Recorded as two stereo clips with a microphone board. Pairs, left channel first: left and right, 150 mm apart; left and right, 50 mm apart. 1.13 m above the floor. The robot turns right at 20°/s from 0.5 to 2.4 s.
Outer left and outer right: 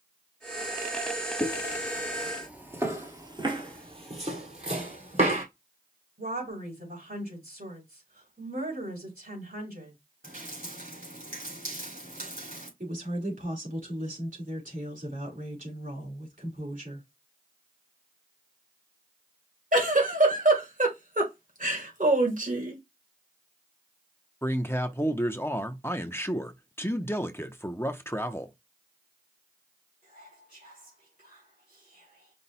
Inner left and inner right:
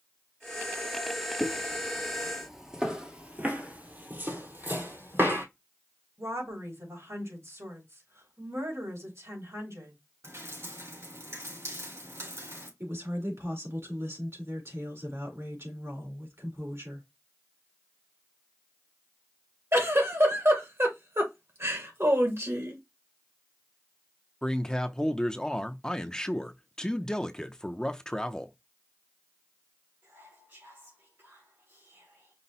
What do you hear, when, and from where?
1.4 s footsteps: 30° left (ahead or behind), 1.2 m; by 5.5 s 55° right (ahead or behind), 2.5 m
6.2 s a woman speaking: 80° right, 3 m
10.2 s dripping: 70° right (ahead or behind), 3 m
12.8 s a woman speaking: 65° right (ahead or behind), 3 m
19.7 s a giggle: 60° right (ahead or behind), 1.2 m
24.4 s a man speaking: 15° left (ahead or behind), 0.6 m
30.0 s whispering: 65° right (ahead or behind), 2.0 m